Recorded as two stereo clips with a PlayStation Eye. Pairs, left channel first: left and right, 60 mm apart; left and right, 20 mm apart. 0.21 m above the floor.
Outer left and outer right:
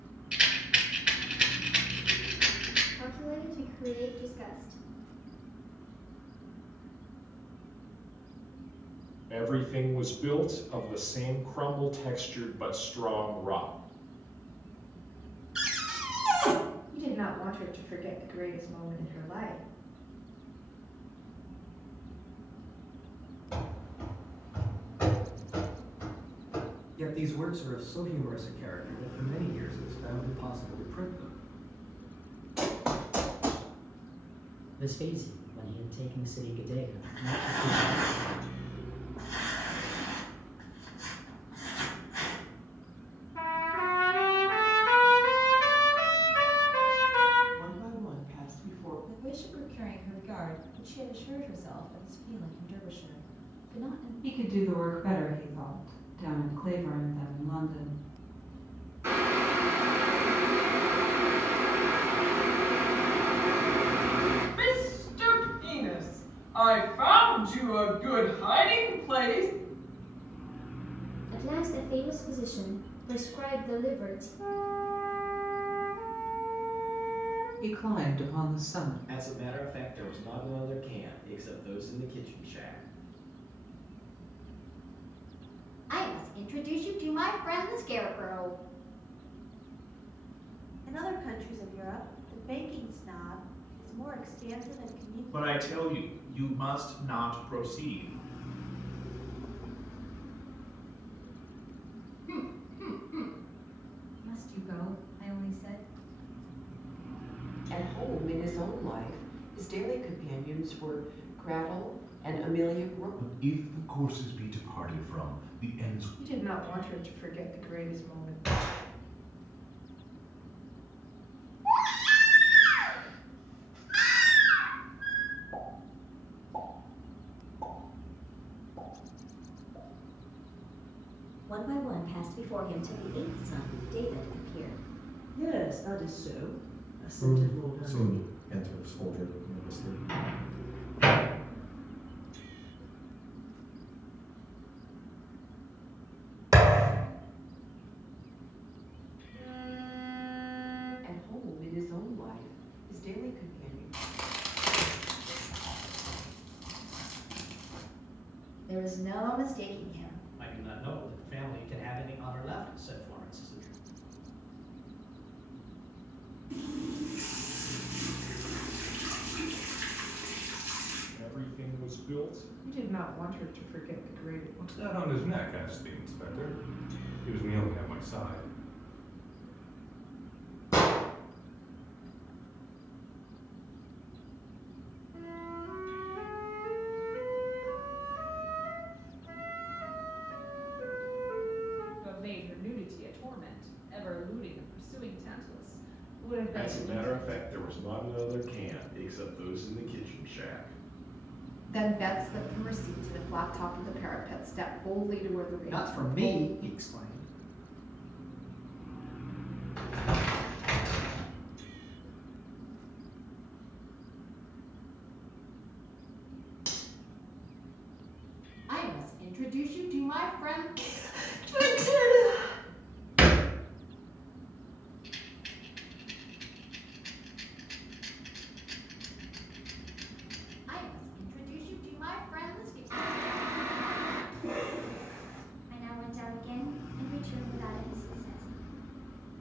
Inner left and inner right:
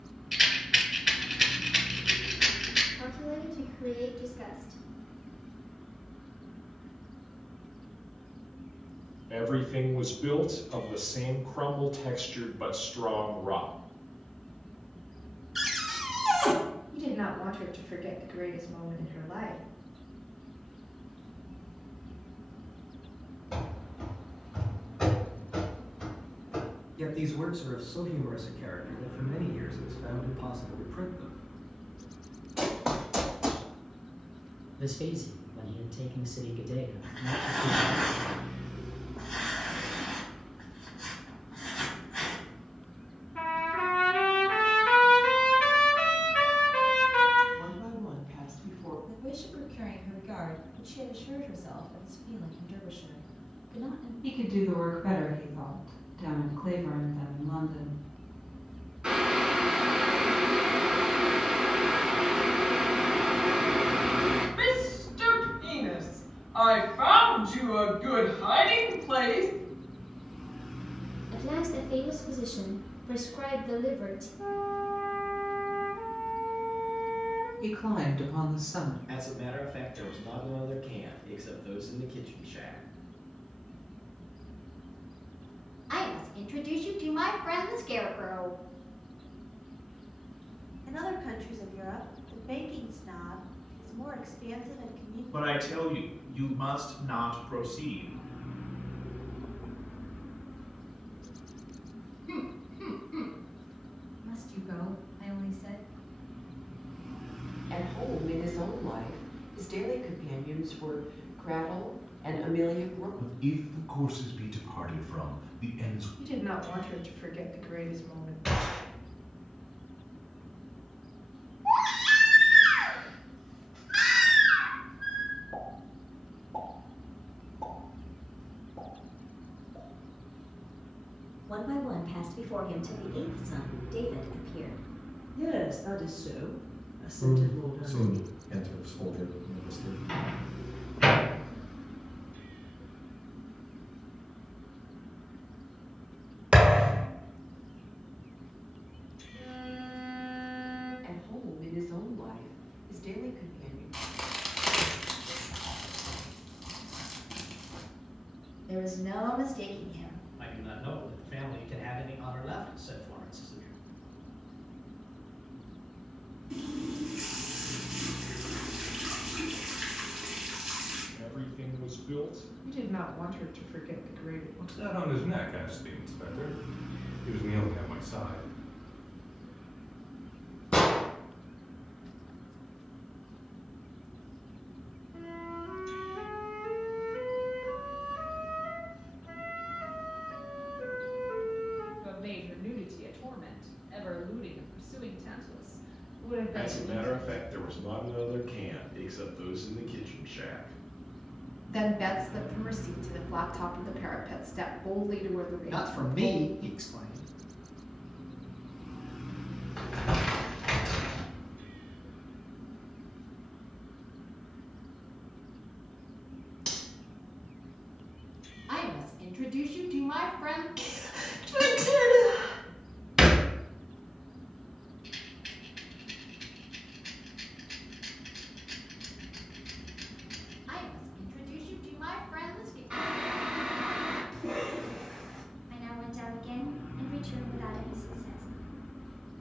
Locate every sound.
0.3 s a rattle: 20° right (ahead or behind), 0.9 m
3.0 s a woman speaking: 20° right (ahead or behind), 1.3 m
9.3 s a man speaking: 5° right (ahead or behind), 1.2 m
15.6 s a cupboard door: 10° right (ahead or behind), 0.6 m
16.9 s a woman speaking: 25° right (ahead or behind), 1.4 m
23.5 s running footsteps: 15° left (ahead or behind), 1.8 m; by 26.6 s 35° left (ahead or behind), 3.5 m
27.0 s a man speaking: 5° right (ahead or behind), 1.5 m
32.6 s running footsteps: 5° right (ahead or behind), 0.9 m; by 33.6 s 40° right (ahead or behind), 0.6 m
34.8 s a man speaking: 30° right (ahead or behind), 1.2 m
37.0 s tearing paper: 50° left (ahead or behind), 2 m
43.4 s a trumpet: 75° left (ahead or behind), 1.0 m
47.6 s a woman speaking: 40° right (ahead or behind), 2.0 m
49.1 s a woman speaking: centre (ahead or behind), 1.4 m
54.2 s a woman speaking: 5° right (ahead or behind), 2.0 m
59.0 s boiling: 45° right (ahead or behind), 0.8 m
64.6 s a shout: 15° left (ahead or behind), 1.4 m
71.3 s a woman speaking: 40° left (ahead or behind), 1.8 m
74.4 s a flute: 55° left (ahead or behind), 2 m
77.6 s a woman speaking: 20° left (ahead or behind), 2.0 m
79.1 s a man speaking: 15° right (ahead or behind), 1.0 m
85.9 s a woman speaking: 30° left (ahead or behind), 1.9 m
90.9 s a woman speaking: 15° right (ahead or behind), 1.6 m
95.3 s a woman speaking: centre (ahead or behind), 1.8 m
102.3 s laughter: 45° left (ahead or behind), 1.6 m
104.2 s a woman speaking: 20° left (ahead or behind), 1.4 m
107.7 s a woman speaking: 5° right (ahead or behind), 1.0 m
113.2 s a man speaking: 25° right (ahead or behind), 1.4 m
116.2 s a woman speaking: 20° left (ahead or behind), 1.4 m
118.5 s a gunshot: 5° left (ahead or behind), 1.6 m
121.7 s a baby crying: 10° right (ahead or behind), 1.2 m
125.5 s a pop: 40° right (ahead or behind), 0.9 m
131.5 s a woman speaking: 40° left (ahead or behind), 1.8 m
135.4 s a woman speaking: 15° right (ahead or behind), 1.2 m
137.2 s a man speaking: 20° left (ahead or behind), 1.5 m
140.1 s a microwave: 30° left (ahead or behind), 1.9 m
146.5 s a thud: 70° right (ahead or behind), 1.1 m
149.3 s a violin: 65° right (ahead or behind), 1.1 m
151.0 s a woman speaking: 10° left (ahead or behind), 1.7 m
153.9 s a crack: 15° left (ahead or behind), 0.6 m
158.7 s a woman speaking: 35° left (ahead or behind), 2 m
160.4 s a man speaking: 10° right (ahead or behind), 1.6 m
166.5 s a running tap: 30° right (ahead or behind), 1.3 m
171.2 s a man speaking: 45° right (ahead or behind), 1.4 m
172.7 s a woman speaking: 30° right (ahead or behind), 1.4 m
174.6 s a man speaking: 15° left (ahead or behind), 1.1 m
180.7 s an explosion: 60° left (ahead or behind), 1.9 m
185.1 s a flute: 55° right (ahead or behind), 0.7 m
192.0 s a woman speaking: 5° left (ahead or behind), 1.7 m
196.5 s a man speaking: 30° right (ahead or behind), 1.4 m
201.7 s a woman speaking: 20° left (ahead or behind), 1.1 m
205.7 s a man speaking: 30° left (ahead or behind), 1.7 m
209.8 s crumpling: 15° left (ahead or behind), 1.2 m
216.7 s cutlery clinking: 45° left (ahead or behind), 1.1 m
218.7 s a woman speaking: 40° right (ahead or behind), 1.5 m
220.8 s a sneeze: 25° right (ahead or behind), 1.3 m
223.2 s a thud: 25° right (ahead or behind), 0.5 m
225.0 s a rattle: centre (ahead or behind), 0.6 m
230.7 s a woman speaking: 20° right (ahead or behind), 1.3 m
232.9 s boiling: 50° right (ahead or behind), 1.1 m
234.3 s a cough: 15° left (ahead or behind), 1.5 m
235.7 s a woman speaking: 35° right (ahead or behind), 1.7 m